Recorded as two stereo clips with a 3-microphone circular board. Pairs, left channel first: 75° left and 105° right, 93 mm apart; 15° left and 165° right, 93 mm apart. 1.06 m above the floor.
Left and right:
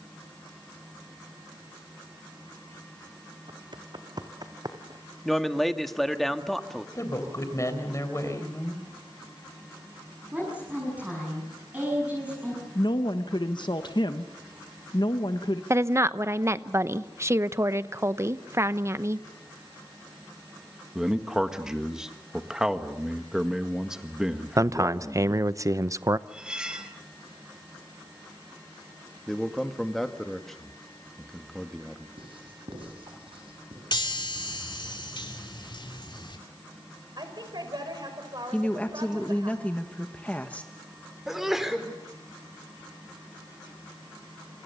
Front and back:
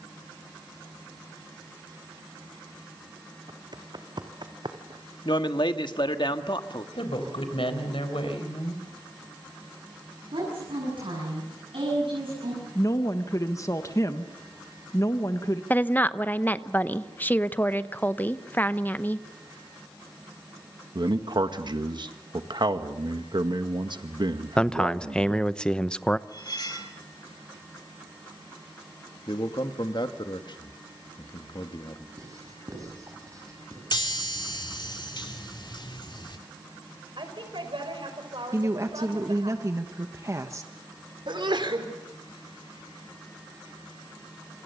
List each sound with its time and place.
3.5 s footsteps: 130° right, 3 m; by 5.2 s 150° right, 2.5 m
5.2 s a man speaking: 15° right, 1.5 m
7.0 s a woman speaking: 20° left, 4 m
10.3 s a woman speaking: 175° right, 7.5 m
12.8 s a woman speaking: 60° left, 1.3 m
15.7 s a woman speaking: 50° right, 0.8 m
20.9 s a man speaking: 175° left, 1.7 m
24.6 s a man speaking: 60° right, 0.6 m
26.3 s cutlery clinking: 25° right, 2 m
29.3 s a man speaking: 10° right, 1.6 m
32.2 s writing: 115° right, 7 m
33.9 s a chime: 45° left, 3 m
37.2 s a woman speaking: 140° right, 5 m
38.5 s a woman speaking: 145° left, 1.3 m
41.3 s a sneeze: 170° left, 3.5 m